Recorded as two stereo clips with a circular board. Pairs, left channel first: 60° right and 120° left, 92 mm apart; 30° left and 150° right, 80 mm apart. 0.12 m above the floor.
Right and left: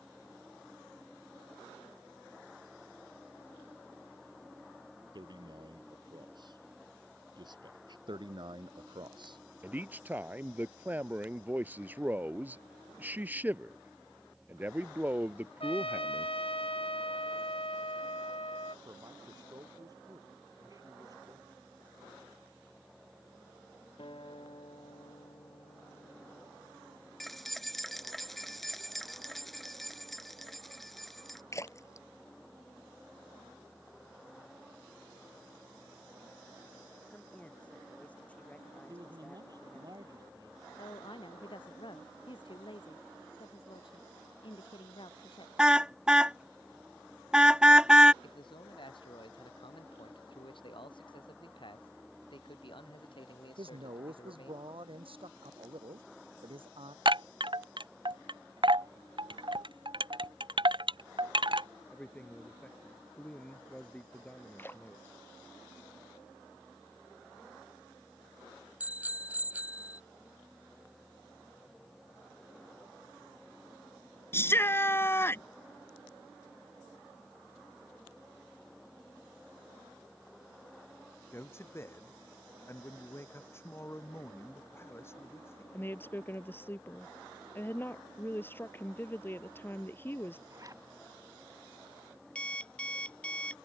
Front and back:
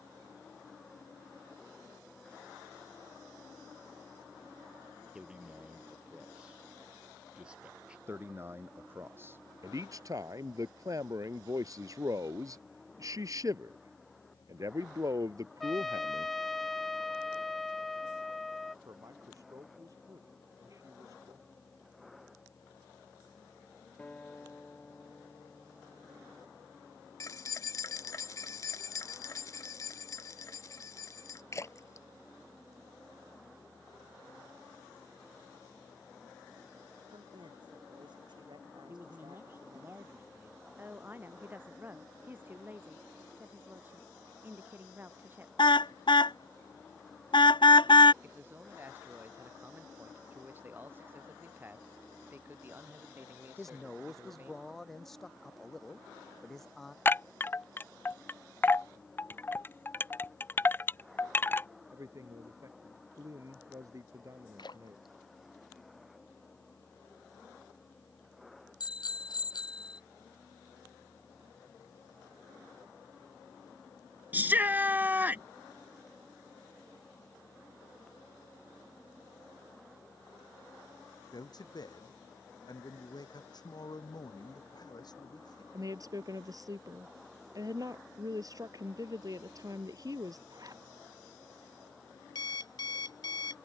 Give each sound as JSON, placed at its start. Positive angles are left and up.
{"t": 5.1, "sound": "a man speaking", "azimuth_deg": 135}
{"t": 8.1, "sound": "a man speaking", "azimuth_deg": 150}
{"t": 9.6, "sound": "a man speaking", "azimuth_deg": -175}
{"t": 15.6, "sound": "a trumpet", "azimuth_deg": -60}
{"t": 18.9, "sound": "a man speaking", "azimuth_deg": 165}
{"t": 24.0, "sound": "a guitar", "azimuth_deg": -45}
{"t": 27.2, "sound": "keys jangling", "azimuth_deg": 25}
{"t": 31.5, "sound": "a splash", "azimuth_deg": -10}
{"t": 37.1, "sound": "a woman speaking", "azimuth_deg": -135}
{"t": 38.9, "sound": "a man speaking", "azimuth_deg": 155}
{"t": 40.8, "sound": "a woman speaking", "azimuth_deg": -85}
{"t": 45.6, "sound": "a car horn", "azimuth_deg": 40}
{"t": 48.2, "sound": "a man speaking", "azimuth_deg": -85}
{"t": 53.6, "sound": "a man speaking", "azimuth_deg": 115}
{"t": 57.0, "sound": "a chime", "azimuth_deg": 95}
{"t": 61.9, "sound": "a man speaking", "azimuth_deg": -135}
{"t": 64.6, "sound": "a splash", "azimuth_deg": 5}
{"t": 68.8, "sound": "a bicycle bell", "azimuth_deg": 50}
{"t": 74.3, "sound": "a shout", "azimuth_deg": -100}
{"t": 81.3, "sound": "a man speaking", "azimuth_deg": 0}
{"t": 85.7, "sound": "a woman speaking", "azimuth_deg": -125}
{"t": 90.5, "sound": "a zipper", "azimuth_deg": 170}
{"t": 92.3, "sound": "an alarm clock", "azimuth_deg": 15}